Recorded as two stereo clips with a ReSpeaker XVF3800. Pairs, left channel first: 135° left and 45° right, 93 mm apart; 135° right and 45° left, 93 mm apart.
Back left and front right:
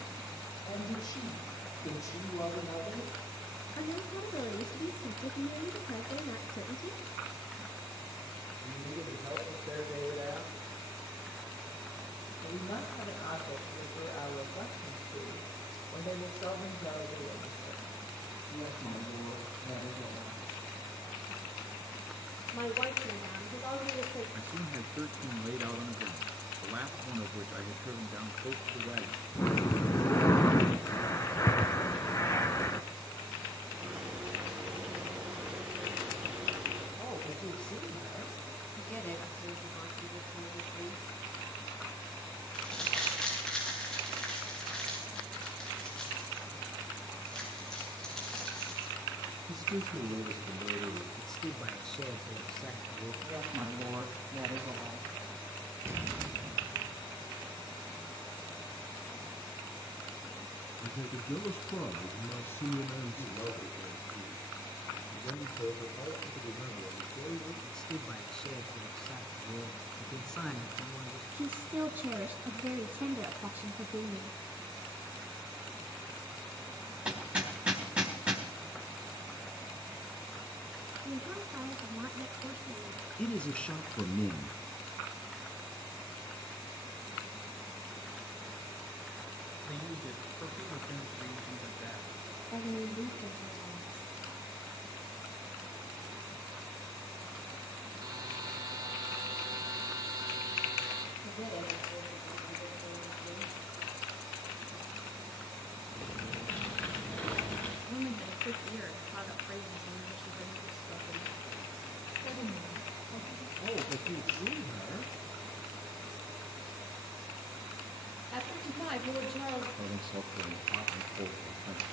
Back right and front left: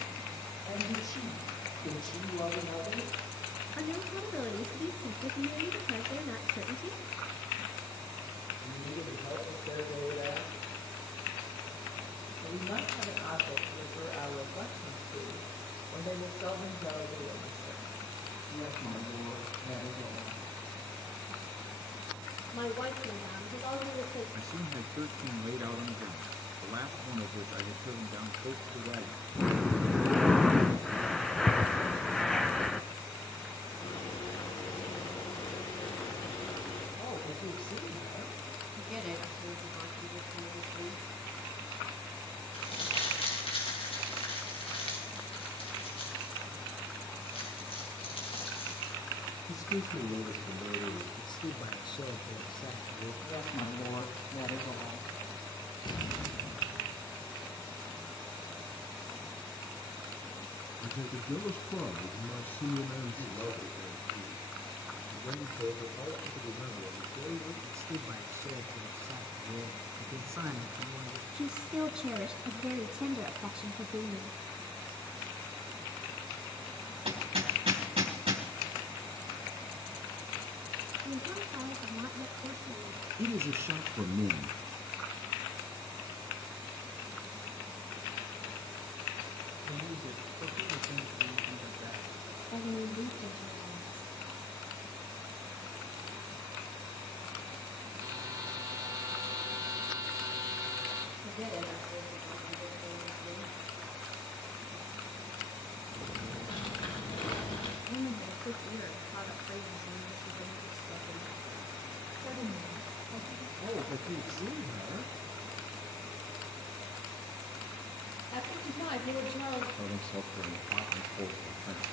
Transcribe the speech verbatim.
And did she continue on the novel? Enough possibilities to be expected from hearing the character without certainty. Do you think it would help if their David asked? Well, we must have an object to refer our reflections to, or they will seldom grow the real mystery. Yes, my lord, that is all. My wife, madame, has already replaced. I soon had thirteen laid out on the ground, the last one of which I had driven down close to the wagon. Oh, if you've seen her. Forget it, observed the barkeeper carelessly. Excuse me, notice the lady stood by herself with a sack of work. Yes, my lord, that is all. I take a jealous pride in my Simeon ancestors. Lovely girl, too. And then he told her all Uncle Benevolent favorite. Stood by herself with a sack of wool to consign it to one of the... She still cherished a very tender affection for Bingley. The internal fires have not yet coursed me, reader. It is a shop for men. They used it for foolish industry and things like that. As in you leaped into your ass. Forget it, observed the barkeeper carelessly. Women had a quick ear and caught up phrases during which the Baron had spoken. Certainly, said he. Oh, but you've seen her. At fifty-five, Lord Charles felt himself growing hot and cold in the furnace.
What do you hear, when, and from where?
0.7 s a woman speaking: 170° left, 7.5 m; by 3.1 s 160° right, 8 m
3.8 s a woman speaking: 160° left, 2.0 m
8.6 s a man speaking: 120° right, 8 m
12.4 s a woman speaking: 175° left, 4.5 m
18.5 s a woman speaking: straight behind, 7 m
22.5 s a woman speaking: 165° right, 3.5 m
24.3 s a man speaking: 20° left, 1.4 m
29.4 s breathing: 140° left, 1.1 m
33.8 s boiling: 120° right, 5.5 m
37.0 s a man speaking: 145° right, 5 m
38.8 s a woman speaking: 125° left, 1.6 m
42.5 s crumpling: 140° right, 9.5 m
49.5 s a man speaking: 90° right, 5 m
51.2 s a man speaking: 145° right, 1.7 m
53.2 s a woman speaking: 110° right, 6.5 m
55.9 s an explosion: 105° right, 1.0 m
60.8 s a man speaking: 175° left, 1.1 m
63.1 s a man speaking: 165° left, 2.5 m
67.6 s a man speaking: 60° left, 1.5 m
71.3 s a woman speaking: 20° right, 1.1 m
77.0 s hammering: 30° left, 3.5 m
81.0 s a woman speaking: 15° left, 1.8 m
83.2 s a man speaking: 70° left, 1.2 m
89.7 s a man speaking: 65° left, 2 m
92.5 s a woman speaking: 155° right, 3 m
98.0 s a buzzer: 5° right, 3.5 m
101.2 s a woman speaking: 135° left, 7 m
105.9 s typing on a keyboard: 150° right, 7.5 m
107.8 s a woman speaking: 130° right, 1.8 m
112.2 s a woman speaking: 135° left, 5.5 m
113.6 s a man speaking: 80° left, 1.9 m
118.3 s a woman speaking: 135° right, 5 m
119.8 s a man speaking: 60° right, 2.5 m